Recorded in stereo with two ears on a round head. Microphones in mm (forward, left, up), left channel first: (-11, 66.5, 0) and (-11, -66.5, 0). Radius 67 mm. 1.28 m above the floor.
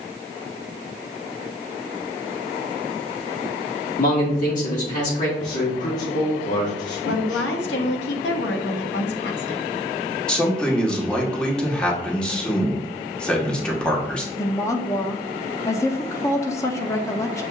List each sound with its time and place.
4.0 s a man speaking: 55° left (ahead or behind), 1.5 m
5.4 s a man speaking: 55° left (ahead or behind), 1.4 m
7.0 s a woman speaking: 85° left, 0.8 m
10.3 s a man speaking: 5° left (ahead or behind), 1.1 m
14.3 s a woman speaking: 20° left (ahead or behind), 0.5 m